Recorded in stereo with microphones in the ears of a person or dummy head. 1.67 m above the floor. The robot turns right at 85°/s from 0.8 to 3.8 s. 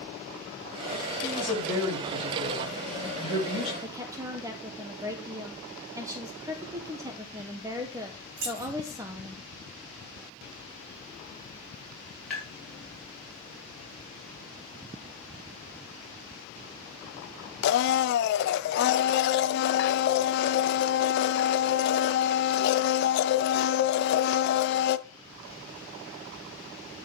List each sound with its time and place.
1.2 s a woman speaking: 150° left, 5 m; by 3.7 s 5° left, 5 m
3.8 s a woman speaking: 20° right (ahead or behind), 1.1 m
8.4 s keys jangling: 60° right (ahead or behind), 2.5 m
12.3 s tapping: 5° left (ahead or behind), 5 m
17.6 s a blender: 60° left (ahead or behind), 0.6 m